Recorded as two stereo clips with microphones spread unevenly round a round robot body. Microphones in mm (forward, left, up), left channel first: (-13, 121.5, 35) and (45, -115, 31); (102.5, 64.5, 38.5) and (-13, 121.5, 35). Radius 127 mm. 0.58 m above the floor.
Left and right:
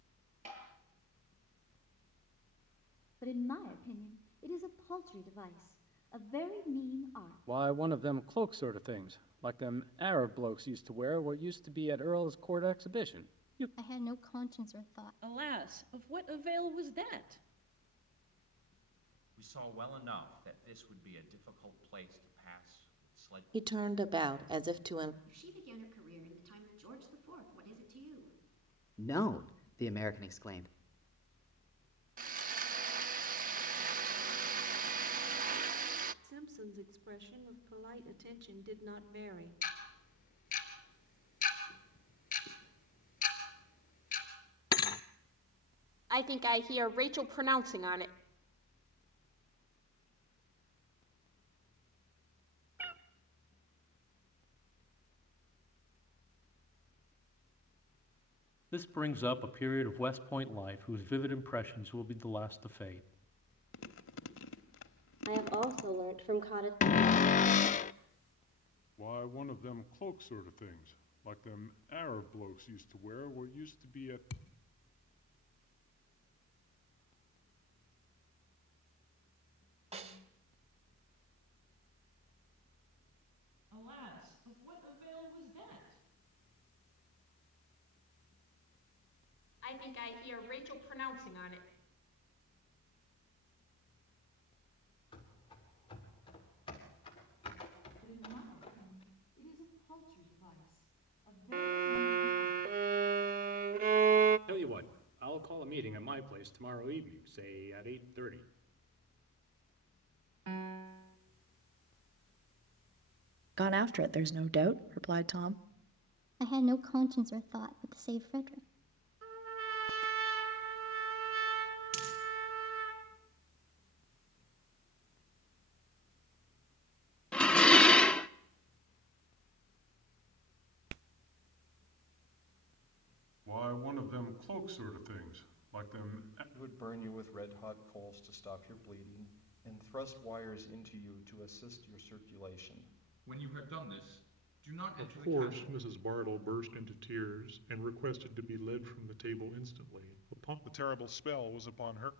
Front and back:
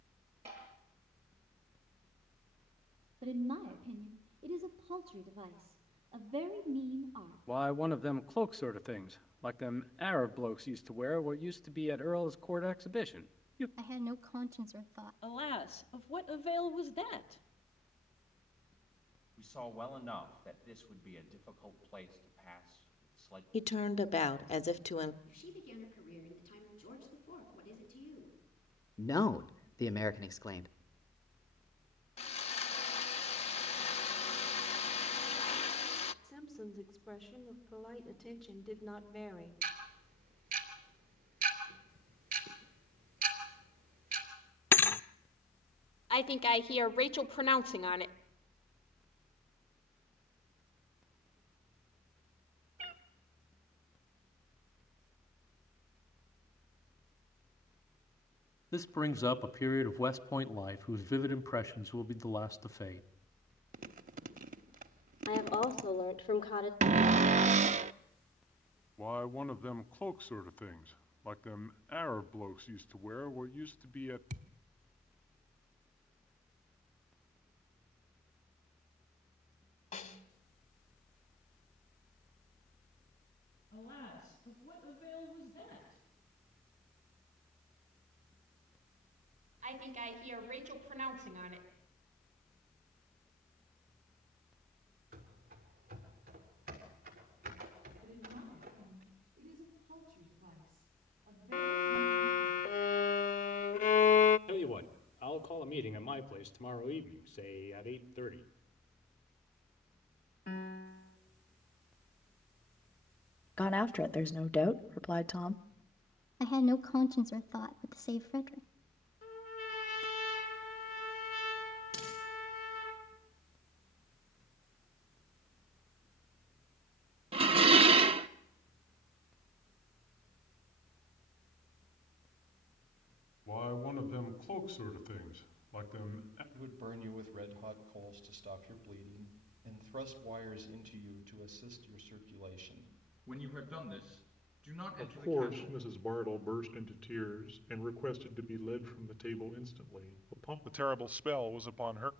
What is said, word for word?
But in my opinion, it is a paltry device, a very mean art. Why, one of them cloak sort of things, like them Arab blokes used to wear what used to be at Earl's Court Exhibition. You... I had no conscience or thought. Alas, of what avail was that? We saw well enough that this would be a difficult place to pass. Slight... He turned about as if to him. If she began her career in the time of George the Fourth, what is it to you? No, the American exclaimed. Simpson's expression of polite attention did not vary. I think I hear Rachel pronouncing on it. This brings up a period of West Point life whose vivid impressions will be the last to fade. I have also learnt from cottage... Why, one of them cloak sort of things, like them Arab blokes used to wear what used to be at... Alas, of what avail was that? I think I hear Rachel pronouncing on it. But in my opinion, it is a paltry device, a very... Tell you what, I'll call a meeting at my place tomorrow evening, say at eight thirty. Gone after it, there's no doubt, replied Tom. I had no conscience or thought but to save Frederick. Why, one of them cloak sort of things, like them... It would burn you with red-hot coals to stop your bleeding, and thrust wires into you to assist your circulation. When you have done this, do not enter the castle. Of course, Missus Bartle burst into tears and requested to be led from the table instantly. The terrible spell was upon her.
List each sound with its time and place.
0.5 s tapping: 140° right, 8 m
3.2 s a woman speaking: straight behind, 1.7 m
7.5 s a man speaking: 115° right, 0.6 m
13.8 s a woman speaking: 160° left, 0.9 m
15.2 s a woman speaking: 35° right, 1.4 m
19.4 s a man speaking: 110° right, 3 m
23.5 s a woman speaking: 10° right, 1.2 m
25.3 s a woman speaking: 55° right, 8 m
29.0 s a man speaking: 30° left, 0.9 m
32.2 s sawing: 35° right, 0.8 m
36.2 s a woman speaking: 115° right, 2.5 m
39.6 s ticking: 165° left, 3 m
44.7 s a thud: 40° left, 0.7 m
46.1 s a woman speaking: 10° right, 1.3 m
52.8 s a cat meowing: 160° right, 0.9 m
58.7 s a man speaking: 25° left, 1.4 m
63.7 s chewing: 145° left, 1.0 m
65.3 s a woman speaking: 20° right, 1.4 m
66.8 s a cupboard door: 160° left, 0.5 m
69.0 s a man speaking: 50° left, 0.9 m
74.3 s a thud: 140° left, 1.1 m
79.9 s a snare drum: 15° right, 2 m
83.7 s a woman speaking: 80° right, 6 m
89.6 s a woman speaking: 145° left, 2.5 m
95.1 s running footsteps: 175° left, 5.5 m
98.0 s a woman speaking: 175° left, 5.5 m
101.5 s a violin: 20° right, 0.6 m
104.5 s a man speaking: 40° right, 2 m
110.5 s a piano: 70° right, 1.6 m
113.6 s a woman speaking: 100° right, 0.9 m
116.4 s a woman speaking: 25° right, 0.8 m
119.2 s a trumpet: 40° right, 6 m
121.9 s a dropped coin: 100° right, 4 m
127.3 s dishes clattering: 170° right, 0.6 m
133.5 s a man speaking: 45° right, 3.5 m
136.5 s a man speaking: 175° right, 3 m
143.3 s a man speaking: 120° right, 6 m
145.0 s a man speaking: 110° right, 1.7 m
150.7 s a man speaking: 80° left, 0.9 m